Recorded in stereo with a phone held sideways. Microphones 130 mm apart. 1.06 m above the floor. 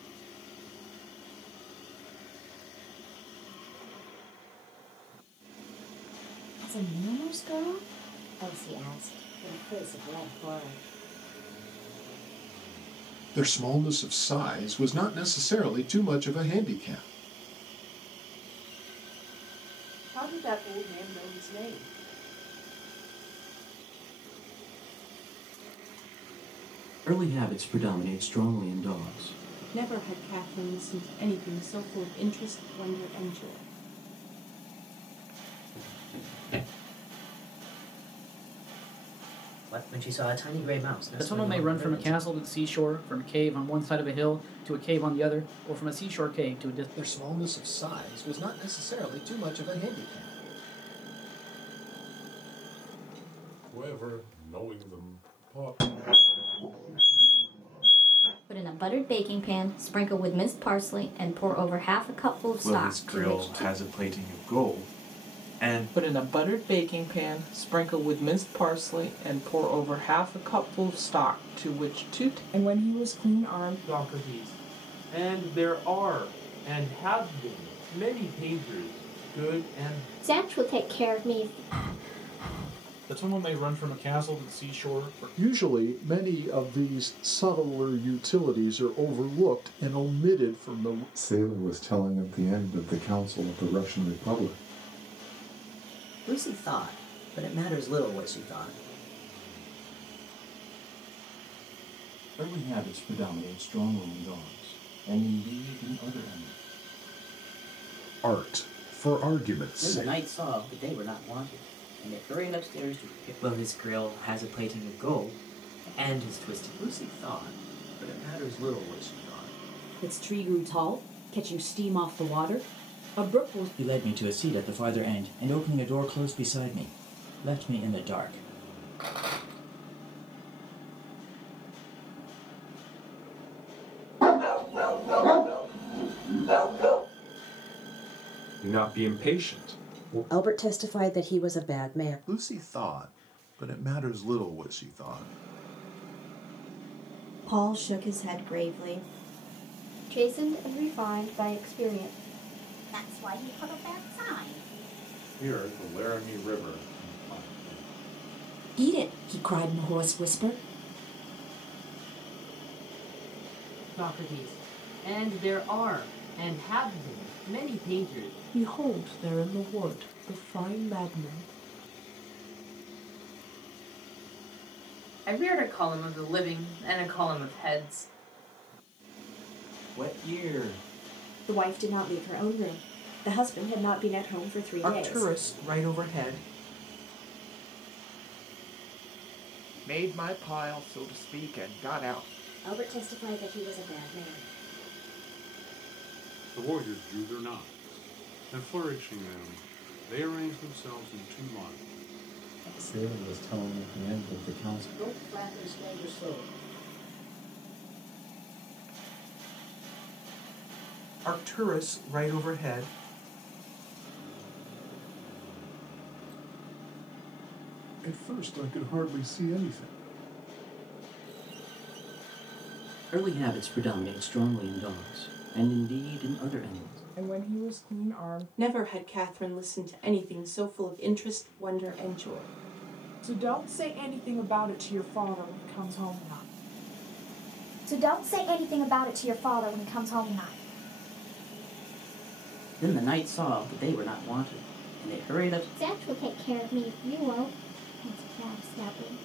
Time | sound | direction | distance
6.6 | a woman speaking | 55° left (ahead or behind) | 1.0 m
13.3 | a man speaking | centre (ahead or behind) | 1.2 m
20.1 | a woman speaking | 45° right (ahead or behind) | 3 m
27.1 | a man speaking | 30° right (ahead or behind) | 2 m
29.7 | a woman speaking | 55° left (ahead or behind) | 1.0 m
35.8 | a drawer | 45° right (ahead or behind) | 1.8 m
39.7 | a man speaking | 45° right (ahead or behind) | 1.9 m
41.2 | a man speaking | 5° left (ahead or behind) | 0.7 m
47.0 | a man speaking | 35° right (ahead or behind) | 1.1 m
53.7 | a man speaking | 45° right (ahead or behind) | 3 m
55.8 | a fire alarm | 20° right (ahead or behind) | 2.5 m
58.5 | a woman speaking | 15° left (ahead or behind) | 0.9 m
62.6 | a man speaking | 5° left (ahead or behind) | 1.3 m
66.0 | a woman speaking | 35° right (ahead or behind) | 1.1 m
72.5 | a woman speaking | 60° right (ahead or behind) | 0.9 m
73.9 | a man speaking | 5° right (ahead or behind) | 1.0 m
80.2 | a woman speaking | 50° right (ahead or behind) | 2 m
81.7 | breathing | 5° right (ahead or behind) | 1.6 m
83.1 | a man speaking | 65° right (ahead or behind) | 1.2 m
85.4 | a man speaking | 35° right (ahead or behind) | 0.6 m
91.2 | a man speaking | 25° right (ahead or behind) | 1.0 m
96.3 | a man speaking | 30° left (ahead or behind) | 0.8 m
102.4 | a man speaking | 60° right (ahead or behind) | 1.4 m
108.2 | a man speaking | 25° left (ahead or behind) | 0.5 m
109.8 | a man speaking | 50° right (ahead or behind) | 2.5 m
113.4 | a man speaking | 45° right (ahead or behind) | 2.5 m
116.8 | a man speaking | 10° right (ahead or behind) | 1.9 m
120.0 | a woman speaking | 70° right (ahead or behind) | 0.9 m
123.8 | a man speaking | 45° right (ahead or behind) | 0.6 m
129.0 | a rattle | 40° right (ahead or behind) | 0.9 m
134.2 | a dog barking | 35° right (ahead or behind) | 2.5 m
138.6 | a man speaking | 35° right (ahead or behind) | 1.8 m
140.3 | a woman speaking | 30° left (ahead or behind) | 0.7 m
142.3 | a man speaking | 25° right (ahead or behind) | 0.7 m
147.4 | a woman speaking | 65° right (ahead or behind) | 1.4 m
150.1 | a woman speaking | 50° right (ahead or behind) | 2 m
152.9 | a woman speaking | 30° right (ahead or behind) | 2.5 m
155.4 | a man speaking | 30° left (ahead or behind) | 0.8 m
158.8 | a woman speaking | 45° right (ahead or behind) | 1.0 m
164.0 | a man speaking | 45° right (ahead or behind) | 3 m
168.5 | a woman speaking | 5° right (ahead or behind) | 0.7 m
175.3 | a woman speaking | 30° right (ahead or behind) | 3 m
179.9 | a man speaking | 40° right (ahead or behind) | 2.5 m
181.5 | a woman speaking | 80° left | 0.6 m
184.8 | a woman speaking | 40° right (ahead or behind) | 0.9 m
189.9 | a woman speaking | 10° right (ahead or behind) | 0.6 m
192.6 | a woman speaking | 25° right (ahead or behind) | 1.6 m
196.6 | a man speaking | 15° right (ahead or behind) | 0.9 m
202.8 | a man speaking | 25° right (ahead or behind) | 2 m
205.0 | a man speaking | 40° right (ahead or behind) | 3 m
211.2 | a woman speaking | 5° right (ahead or behind) | 1.2 m
218.0 | a man speaking | 35° right (ahead or behind) | 1.8 m
223.1 | a man speaking | 5° right (ahead or behind) | 1.8 m
227.2 | a woman speaking | 10° right (ahead or behind) | 0.6 m
228.6 | a woman speaking | 50° right (ahead or behind) | 2.5 m
233.2 | a woman speaking | 65° right (ahead or behind) | 1.1 m
237.9 | a woman speaking | 25° right (ahead or behind) | 1.1 m
242.8 | a man speaking | 20° left (ahead or behind) | 0.8 m
245.8 | a woman speaking | 65° right (ahead or behind) | 1.4 m